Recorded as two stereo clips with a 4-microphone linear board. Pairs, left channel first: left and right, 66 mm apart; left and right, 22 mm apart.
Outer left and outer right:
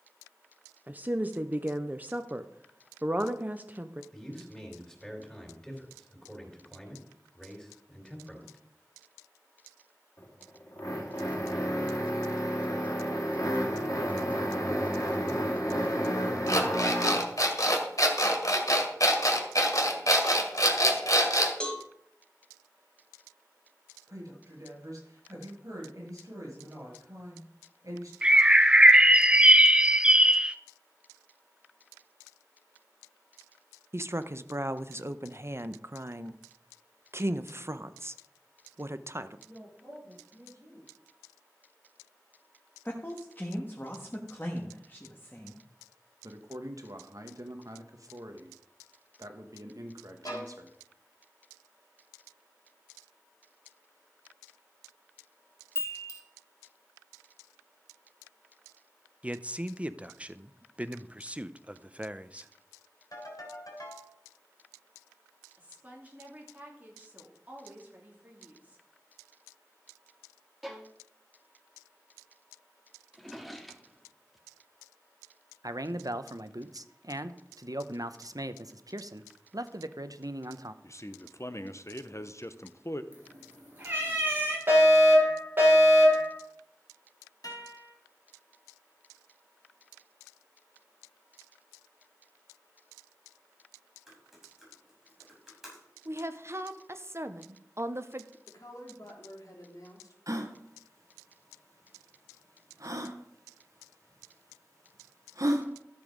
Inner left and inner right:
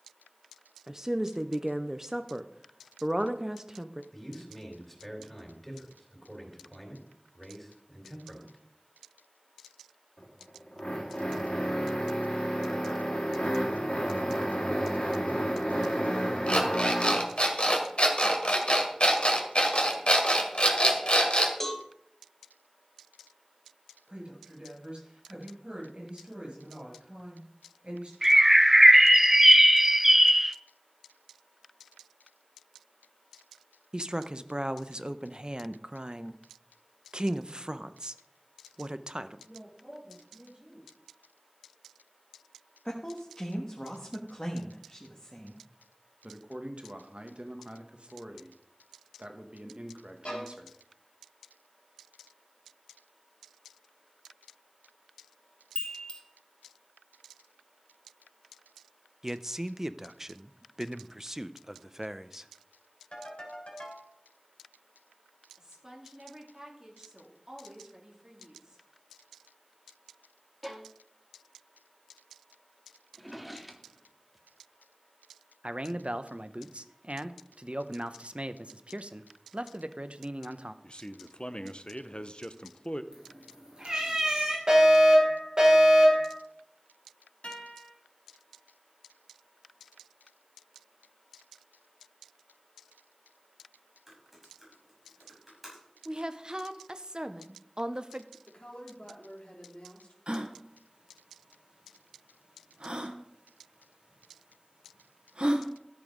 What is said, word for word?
As soon as they began their supper, Veronica asked Temperance, "The use made of spare time differs according to climate, race, and temperament. Pray, Doctor Danvers, have you heard any stories of an odd kind? Any st- He struck his brow with his open hand, crying, "King of France, what a title." Beckles James Ross McLean, she was saying. But according to a high democratic authority, that would be an incorrect answer. He had seen the abduction, been in pursuit of the fairies. Sponge in every package, so always ready for use. I rang the bell for my boots, and, to the open-mouthed dismay of Missus Pearson, left the vicarage leaning on top. You see, the Fleming estate has just employed... We have had a sermon on the... For- the colored butler had announced...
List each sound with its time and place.
0.9 s a woman speaking: 25° right (ahead or behind), 0.5 m
4.1 s a man speaking: 15° left (ahead or behind), 3.5 m
10.2 s a drill: 65° left (ahead or behind), 3 m
16.5 s an alarm clock: 60° left (ahead or behind), 1.8 m
21.6 s a cowbell: 15° left (ahead or behind), 1.6 m
24.1 s a woman speaking: 60° right (ahead or behind), 6.5 m
28.2 s a bird: 15° right (ahead or behind), 0.5 m
33.9 s a woman speaking: 45° right (ahead or behind), 0.6 m
39.5 s a woman speaking: 55° right (ahead or behind), 8.5 m
42.9 s a woman speaking: 30° left (ahead or behind), 1.4 m
46.2 s a man speaking: 65° right (ahead or behind), 1.2 m
50.2 s a violin: 85° left, 4 m
55.8 s a chime: 55° left (ahead or behind), 1.7 m
59.2 s a man speaking: 20° right (ahead or behind), 0.6 m
63.1 s a ringtone: 75° left (ahead or behind), 3.5 m
65.6 s a woman speaking: 25° right (ahead or behind), 2.5 m
70.6 s a violin: centre (ahead or behind), 1.4 m
73.1 s a drawer: centre (ahead or behind), 1.0 m
75.6 s a man speaking: 70° right (ahead or behind), 0.7 m
80.8 s a man speaking: 50° left (ahead or behind), 0.8 m
83.1 s a cat meowing: 30° right (ahead or behind), 4 m
84.7 s a fire alarm: 35° right (ahead or behind), 7.5 m
87.4 s a guitar: 75° left (ahead or behind), 3.5 m
94.1 s typing on a keyboard: 5° right (ahead or behind), 5.5 m
96.0 s a woman speaking: 45° right (ahead or behind), 0.8 m
98.5 s a woman speaking: 65° left (ahead or behind), 3 m
100.3 s a gasp: 60° right (ahead or behind), 1.2 m